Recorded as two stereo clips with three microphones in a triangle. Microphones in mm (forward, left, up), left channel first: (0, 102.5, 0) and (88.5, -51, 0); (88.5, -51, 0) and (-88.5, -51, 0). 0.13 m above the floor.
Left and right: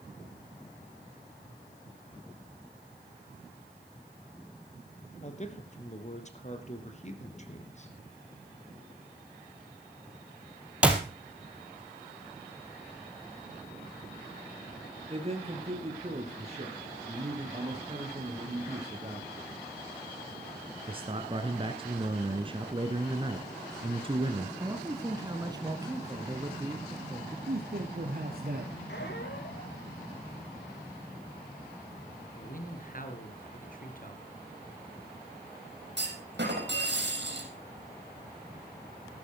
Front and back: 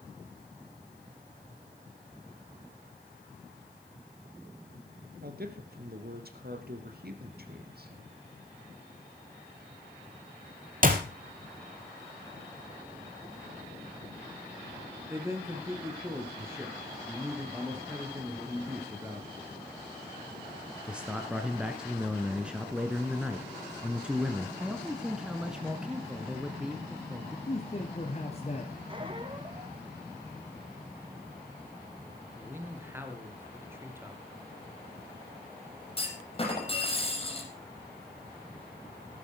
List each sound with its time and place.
5.2 s a man speaking: 165° left, 2.5 m
10.8 s a clap: 145° right, 2.5 m
15.1 s a man speaking: 105° right, 3 m
20.9 s a man speaking: 100° right, 1.4 m
24.6 s a man speaking: 100° right, 1.3 m
27.5 s a man speaking: 50° right, 2 m
28.9 s a squeak: 120° left, 2 m
32.4 s a man speaking: 105° left, 2.5 m
36.0 s a clunk: 60° right, 4.5 m